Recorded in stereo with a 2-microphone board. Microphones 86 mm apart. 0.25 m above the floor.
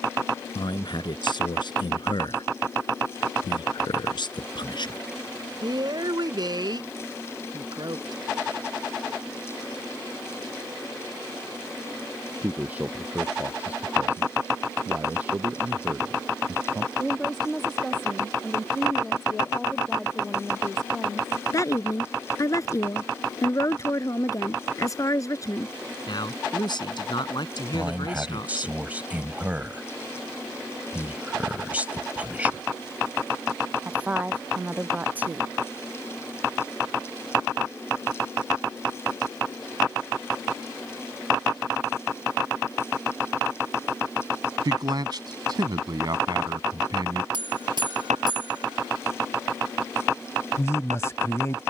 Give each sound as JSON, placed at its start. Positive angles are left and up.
{"t": 0.6, "sound": "a man speaking", "side_deg": 65}
{"t": 5.6, "sound": "a woman speaking", "side_deg": -55}
{"t": 12.4, "sound": "a man speaking", "side_deg": -15}
{"t": 17.0, "sound": "a woman speaking", "side_deg": 5}
{"t": 21.5, "sound": "a woman speaking", "side_deg": 40}
{"t": 26.1, "sound": "a man speaking", "side_deg": 60}
{"t": 27.7, "sound": "a man speaking", "side_deg": -15}
{"t": 33.9, "sound": "a woman speaking", "side_deg": -20}
{"t": 44.6, "sound": "a man speaking", "side_deg": -55}
{"t": 47.3, "sound": "a buzzer", "side_deg": -65}
{"t": 50.6, "sound": "a man speaking", "side_deg": 35}